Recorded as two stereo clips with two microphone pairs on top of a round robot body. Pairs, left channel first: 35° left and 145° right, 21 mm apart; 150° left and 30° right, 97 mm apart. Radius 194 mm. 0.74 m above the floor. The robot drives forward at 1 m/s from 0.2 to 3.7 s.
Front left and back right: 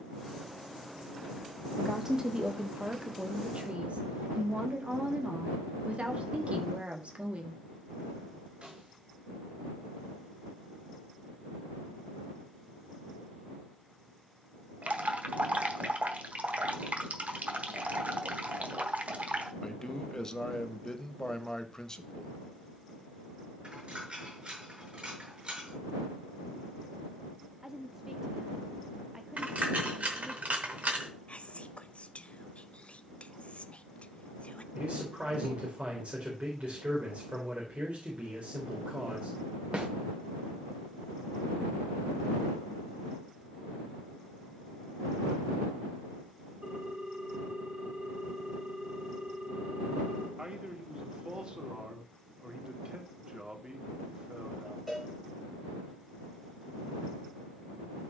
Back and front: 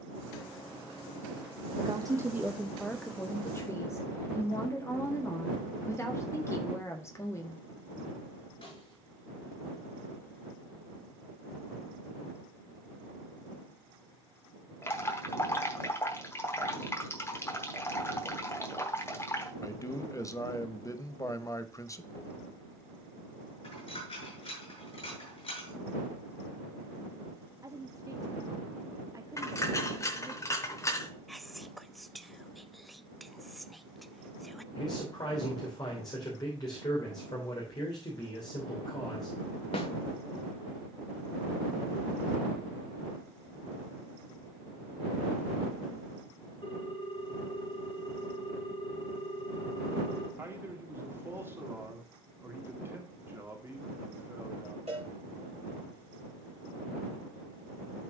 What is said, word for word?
I got into the open park avoiding the trees and wandered on and on without thinking where I was going. I do as I am bidden by my principal. I didn't speak to him. I couldn't speak to him. As secrets do, it leaked and snaked through it. It is surprising to find such a big disturbance from what appears to be a simple cause. Either he was a false alarm or he's a temp job even if he found out.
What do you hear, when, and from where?
1.8 s a woman speaking: 60° right, 1.1 m; by 7.6 s 155° right, 1.8 m
8.6 s a snare drum: 175° right, 6 m
14.8 s dripping: 145° right, 1.0 m
19.6 s a man speaking: 105° left, 1.3 m
23.6 s a dropped coin: straight behind, 6.5 m
27.6 s a woman speaking: 85° right, 0.8 m
29.4 s a dropped coin: 145° right, 0.7 m
31.3 s whispering: 65° left, 0.8 m
34.7 s a man speaking: 160° right, 3 m
39.7 s a snare drum: straight behind, 0.5 m
46.6 s a ringtone: 175° right, 5.5 m
50.4 s a man speaking: 100° right, 2 m
54.9 s a cowbell: 45° right, 0.6 m